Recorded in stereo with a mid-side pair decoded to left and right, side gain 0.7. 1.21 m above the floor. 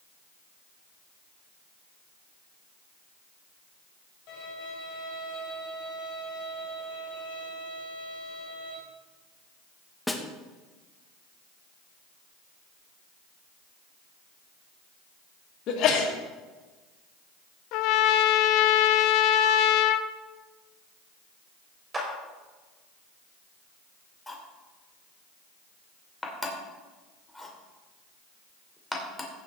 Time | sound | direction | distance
4.3 | a violin | 65° left | 3.5 m
10.1 | a snare drum | 5° left | 1.2 m
15.7 | a sneeze | 55° left | 2.5 m
17.7 | a trumpet | 60° left | 0.6 m
21.9 | a clap | 20° right | 3.5 m
24.3 | cutlery clinking | 10° left | 2.5 m